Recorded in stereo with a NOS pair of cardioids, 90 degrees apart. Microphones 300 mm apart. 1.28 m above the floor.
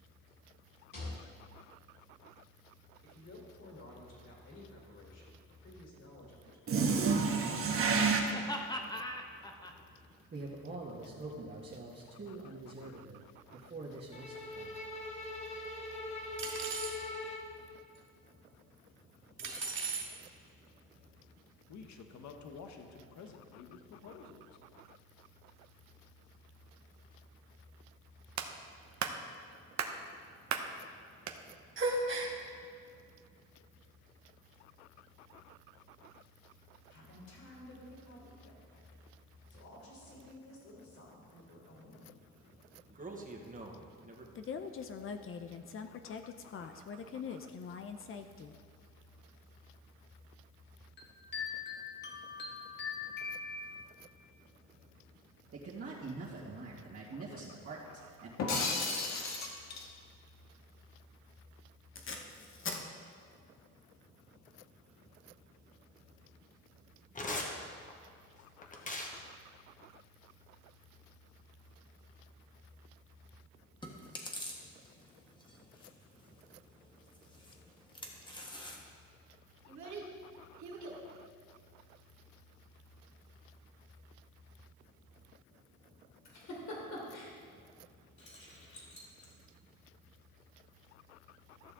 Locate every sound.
0.9 s a rattle: 40° left, 3 m
3.0 s a man speaking: 55° left, 3.5 m
6.7 s a toilet flushing: 50° right, 1.2 m
8.3 s laughter: 15° left, 1.2 m
10.3 s a man speaking: 35° right, 1.6 m
14.1 s a violin: 20° left, 1.4 m
16.4 s cutlery clinking: 55° right, 3 m
21.7 s a man speaking: 70° left, 1.0 m
28.4 s a clap: 65° right, 0.8 m
31.8 s a gasp: 40° right, 1.5 m
36.9 s a woman speaking: 60° left, 4 m
42.9 s a man speaking: 30° right, 1.5 m
44.4 s a woman speaking: 45° left, 0.6 m
51.0 s a chime: 35° left, 1.5 m
55.5 s a man speaking: 50° right, 1.9 m
58.4 s breaking glass: 65° left, 1.5 m
62.0 s tape being pulled: 40° left, 1.1 m
67.2 s tearing paper: 25° left, 1.4 m
73.8 s chewing: 15° left, 1.5 m
79.7 s a child speaking: 70° right, 2.5 m
86.2 s a giggle: 65° left, 2.5 m
88.2 s keys jangling: 50° left, 3.5 m